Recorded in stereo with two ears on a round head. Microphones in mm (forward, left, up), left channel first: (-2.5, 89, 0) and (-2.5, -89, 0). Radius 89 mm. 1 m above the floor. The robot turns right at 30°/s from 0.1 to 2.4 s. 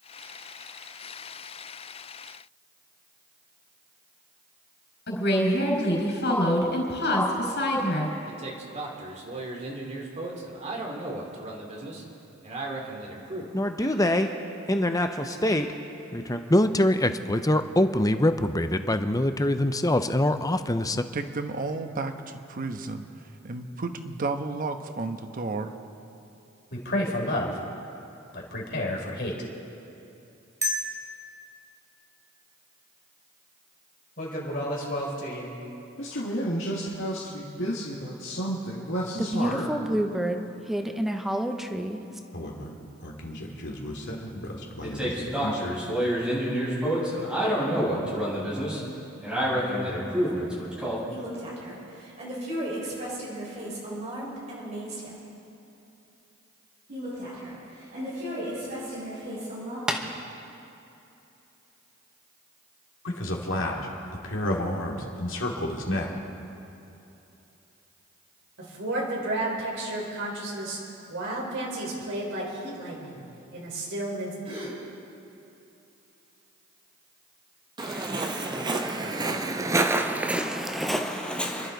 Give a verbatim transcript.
A gray haired lady followed and paused beside her. It takes doctors, lawyers, engineers, poets, and I don't know what to run the business, and I reckon that a crew. Nor do they, in their natural state, returned. Military exploits are openly reprobated by the military themselves and are often the subject. Take them all back to prison and put double locks on the door. We pray for love, but prepare for hate. Welcome to Morales twelve team. Mister Wynn just has to be busy about something, bless his heart. The beautiful bluebird hid in a hollow tree. However, our conjectures were set at rest. It takes doctors, lawyers, engineers, poets, and I don't know what to run the business, and I reckon that improvements were called. He looked at her, and the fury expressed in her face alarmed and amazed him. He looked at her, and the fury expressed in her face alarmed. Quick as a flash, a pair of arms encircled his neck. Athwart the drab texture of consciousness, wild fancies played like heat lightning in a still mid.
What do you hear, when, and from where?
5.1 s a woman speaking: 60° left (ahead or behind), 5 m
8.3 s a man speaking: 35° right (ahead or behind), 2.5 m
13.5 s a man speaking: 15° left (ahead or behind), 0.6 m
16.5 s a man speaking: 20° left (ahead or behind), 0.5 m
21.1 s a man speaking: 45° right (ahead or behind), 1.0 m
26.7 s a man speaking: 55° left (ahead or behind), 3.5 m
30.6 s a bell: 15° right (ahead or behind), 1.6 m
34.2 s a man speaking: 45° left (ahead or behind), 5 m
36.0 s a man speaking: 65° left (ahead or behind), 1.9 m
39.2 s a woman speaking: centre (ahead or behind), 0.9 m
42.3 s a man speaking: 60° left (ahead or behind), 2.5 m
44.8 s a man speaking: 5° right (ahead or behind), 7.5 m
51.1 s a woman speaking: 35° right (ahead or behind), 5 m
56.9 s a woman speaking: 55° right (ahead or behind), 6.5 m
59.9 s tapping: 5° right (ahead or behind), 1.3 m
63.0 s a man speaking: 70° left (ahead or behind), 2.5 m
68.6 s a woman speaking: 65° right (ahead or behind), 4 m
74.5 s a gasp: 30° right (ahead or behind), 3.5 m
77.8 s footsteps: 20° right (ahead or behind), 2.0 m; by 81.7 s 5° left (ahead or behind), 1.8 m